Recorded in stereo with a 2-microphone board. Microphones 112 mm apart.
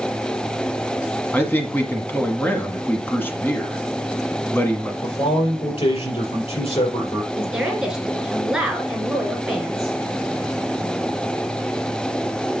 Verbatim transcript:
I think we can pull him around if we persevere. But he must. The following quotations are from two separate versions. Is their ambition of loud and loyal fans.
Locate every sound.
1.3 s a man speaking: 20° left (ahead or behind), 1.3 m
5.0 s a man speaking: 65° left (ahead or behind), 4 m
7.3 s a woman speaking: 5° right (ahead or behind), 2.5 m